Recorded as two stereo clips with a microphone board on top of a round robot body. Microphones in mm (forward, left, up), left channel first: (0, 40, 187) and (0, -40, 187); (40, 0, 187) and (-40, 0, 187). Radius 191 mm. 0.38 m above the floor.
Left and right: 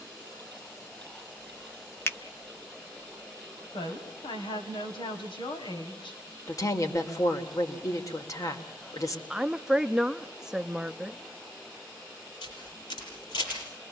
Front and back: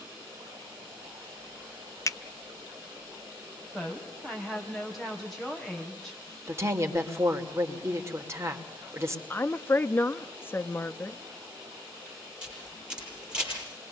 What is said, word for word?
Both, I have no doubt, at your age. D'Artagnan bent forward, ready either to attack or dis- I'm afraid not, said Margaret.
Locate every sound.
2.1 s a finger snap: 35° left, 1.4 m
3.7 s a woman speaking: 90° left, 3.5 m
6.5 s a woman speaking: 130° left, 2.5 m
9.3 s a woman speaking: 20° right, 1.0 m
12.4 s a camera shutter: 100° left, 9 m